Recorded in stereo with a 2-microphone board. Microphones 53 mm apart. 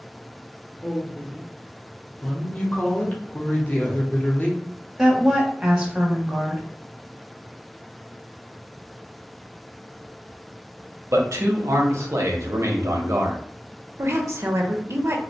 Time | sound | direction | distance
0.8 | a man speaking | 10° left (ahead or behind) | 0.6 m
2.2 | a woman speaking | 35° left (ahead or behind) | 0.7 m
5.0 | a woman speaking | 15° right (ahead or behind) | 0.8 m
11.1 | a man speaking | 75° right (ahead or behind) | 0.6 m
14.0 | a woman speaking | 60° right (ahead or behind) | 0.5 m